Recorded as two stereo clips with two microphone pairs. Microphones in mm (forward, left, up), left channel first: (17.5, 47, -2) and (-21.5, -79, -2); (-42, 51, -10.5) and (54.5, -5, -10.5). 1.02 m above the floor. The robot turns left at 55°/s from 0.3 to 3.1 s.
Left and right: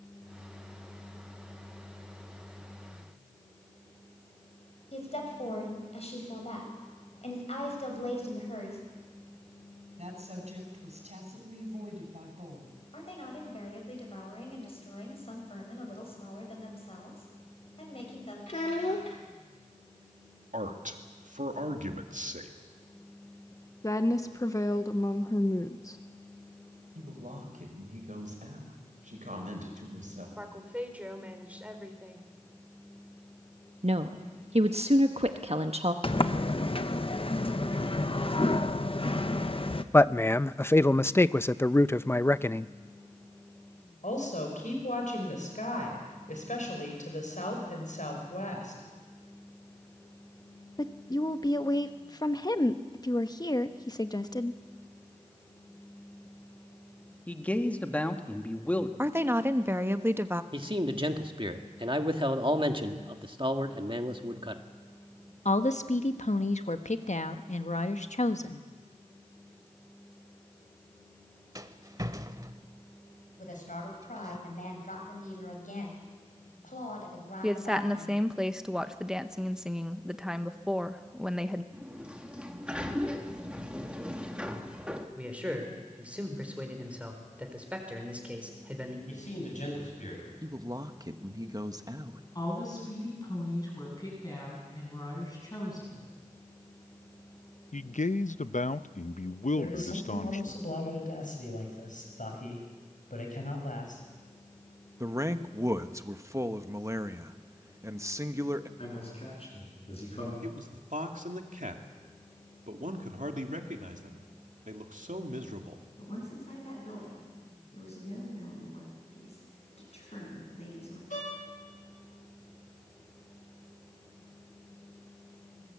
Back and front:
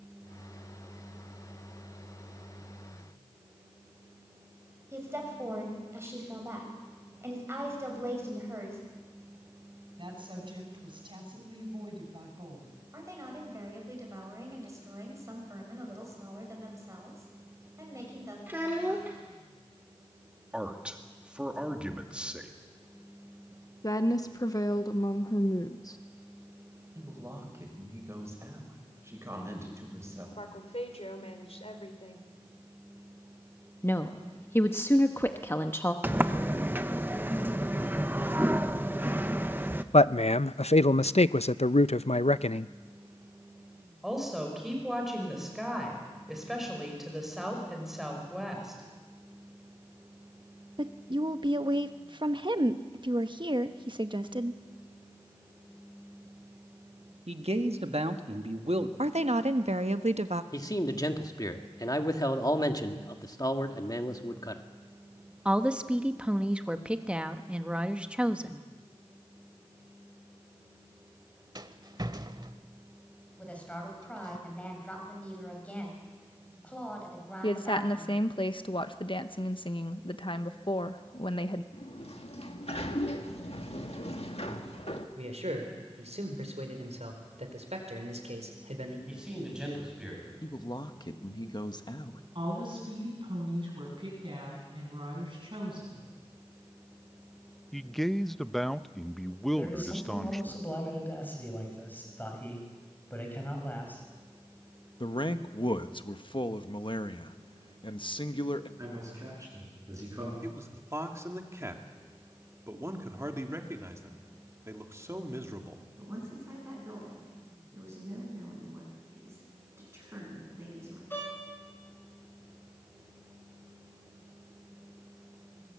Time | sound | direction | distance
4.9 | a woman speaking | 35° left | 6 m
10.0 | a woman speaking | 75° right | 6 m
12.9 | a woman speaking | 30° left | 6.5 m
18.5 | a child speaking | 40° left | 2 m
20.5 | a man speaking | 110° right | 2 m
23.8 | a woman speaking | 120° left | 0.9 m
26.9 | a woman speaking | 95° right | 5.5 m
30.4 | a woman speaking | 175° left | 3 m
33.8 | a woman speaking | 140° right | 1.1 m
36.0 | a sliding door | 40° left | 0.8 m
39.9 | a man speaking | 145° left | 0.5 m
44.0 | a woman speaking | 55° left | 5.5 m
50.8 | a woman speaking | 15° left | 1.0 m
57.3 | a man speaking | 5° right | 1.3 m
59.0 | a woman speaking | 35° right | 1.0 m
60.5 | a man speaking | 155° right | 1.8 m
65.5 | a woman speaking | 50° left | 1.2 m
71.5 | a rattle | 60° right | 1.0 m
73.4 | a woman speaking | 70° left | 6 m
77.4 | a woman speaking | 170° left | 1.0 m
81.7 | a sliding door | 170° left | 1.8 m
85.2 | a man speaking | 25° right | 4.5 m
89.1 | a man speaking | 55° left | 7.5 m
90.4 | a woman speaking | 165° right | 1.3 m
92.3 | a woman speaking | 15° left | 9 m
97.7 | a man speaking | 60° left | 0.6 m
99.6 | a man speaking | 75° left | 5.5 m
105.0 | a man speaking | 170° right | 1.2 m
108.8 | a man speaking | 30° left | 10 m
110.4 | a man speaking | 95° right | 2 m
116.0 | a woman speaking | 35° left | 9 m
121.1 | a violin | 80° left | 6.5 m